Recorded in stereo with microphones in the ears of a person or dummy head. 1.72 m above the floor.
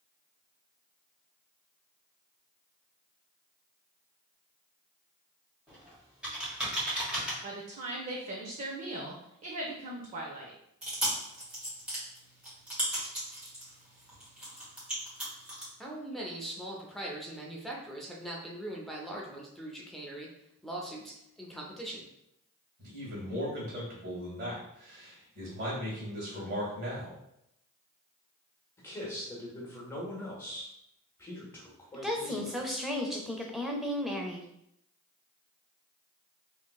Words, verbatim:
By the time they finished their meal, it had become twilight. How many small proprietors and manufacturers have not been ruined by large ones through chicanery, lawsuits, and competition? Even more contemptible than that is my making this remark now. A kiss that had been for no one else. Peter took It does seem quietly. so strange to think of Anne being married.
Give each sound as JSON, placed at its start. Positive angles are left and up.
{"t": 5.7, "sound": "typing on a keyboard", "side_deg": -10, "distance_m": 1.7}
{"t": 7.4, "sound": "a woman speaking", "side_deg": -40, "distance_m": 0.5}
{"t": 10.8, "sound": "chewing", "side_deg": -10, "distance_m": 1.7}
{"t": 15.8, "sound": "a man speaking", "side_deg": 0, "distance_m": 0.6}
{"t": 22.8, "sound": "a man speaking", "side_deg": -55, "distance_m": 1.8}
{"t": 28.8, "sound": "a man speaking", "side_deg": 15, "distance_m": 1.1}
{"t": 31.9, "sound": "a woman speaking", "side_deg": 0, "distance_m": 0.5}